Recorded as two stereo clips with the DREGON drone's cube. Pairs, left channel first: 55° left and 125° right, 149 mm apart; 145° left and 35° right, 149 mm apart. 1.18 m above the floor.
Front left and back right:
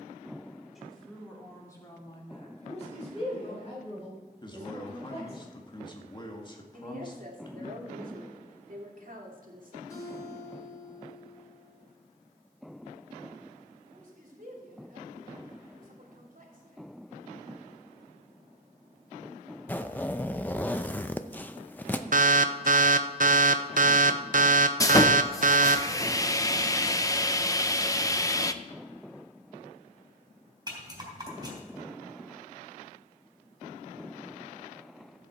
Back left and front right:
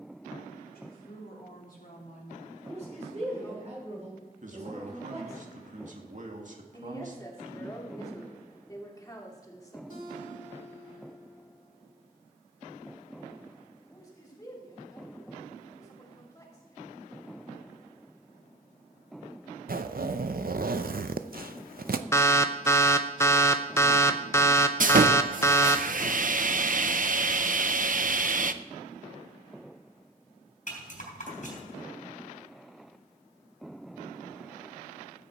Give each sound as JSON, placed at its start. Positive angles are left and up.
{"t": 0.8, "sound": "a woman speaking", "azimuth_deg": 145, "distance_m": 3.5}
{"t": 2.6, "sound": "a man speaking", "azimuth_deg": 10, "distance_m": 6.5}
{"t": 4.4, "sound": "a man speaking", "azimuth_deg": -5, "distance_m": 2.0}
{"t": 6.7, "sound": "a woman speaking", "azimuth_deg": -145, "distance_m": 2.5}
{"t": 9.9, "sound": "a guitar", "azimuth_deg": 120, "distance_m": 4.5}
{"t": 13.8, "sound": "a man speaking", "azimuth_deg": -150, "distance_m": 3.5}
{"t": 19.7, "sound": "a zipper", "azimuth_deg": -20, "distance_m": 0.5}
{"t": 22.1, "sound": "an alarm", "azimuth_deg": -145, "distance_m": 0.6}
{"t": 24.8, "sound": "sawing", "azimuth_deg": -10, "distance_m": 0.5}
{"t": 30.7, "sound": "a rattle", "azimuth_deg": 175, "distance_m": 3.5}